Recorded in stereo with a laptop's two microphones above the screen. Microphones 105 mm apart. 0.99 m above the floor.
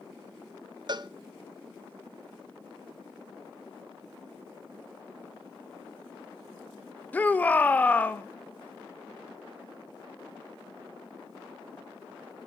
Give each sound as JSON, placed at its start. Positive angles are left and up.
{"t": 0.9, "sound": "a cowbell", "side_deg": -45, "distance_m": 0.7}
{"t": 7.1, "sound": "a shout", "side_deg": 15, "distance_m": 1.0}